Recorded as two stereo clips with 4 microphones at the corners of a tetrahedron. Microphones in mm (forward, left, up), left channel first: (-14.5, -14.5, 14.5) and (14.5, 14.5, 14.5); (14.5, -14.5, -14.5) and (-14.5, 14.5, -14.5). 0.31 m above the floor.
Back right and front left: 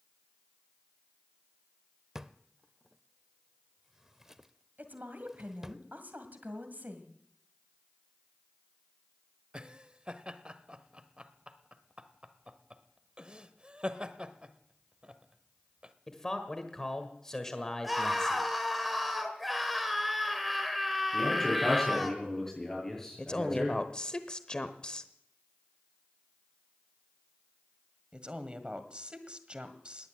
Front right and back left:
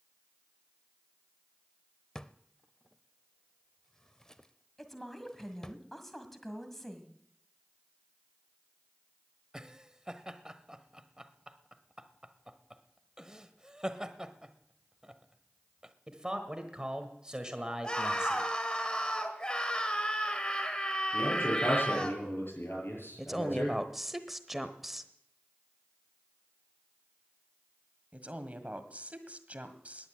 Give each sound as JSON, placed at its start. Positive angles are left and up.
{"t": 2.1, "sound": "a drawer", "azimuth_deg": -10, "distance_m": 0.5}
{"t": 4.8, "sound": "a woman speaking", "azimuth_deg": 35, "distance_m": 1.9}
{"t": 9.5, "sound": "laughter", "azimuth_deg": 80, "distance_m": 1.0}
{"t": 16.1, "sound": "a man speaking", "azimuth_deg": 170, "distance_m": 1.6}
{"t": 17.8, "sound": "a scream", "azimuth_deg": -40, "distance_m": 1.5}
{"t": 21.1, "sound": "a man speaking", "azimuth_deg": -55, "distance_m": 7.5}
{"t": 23.2, "sound": "a woman speaking", "azimuth_deg": -150, "distance_m": 1.0}
{"t": 28.1, "sound": "a woman speaking", "azimuth_deg": 100, "distance_m": 1.7}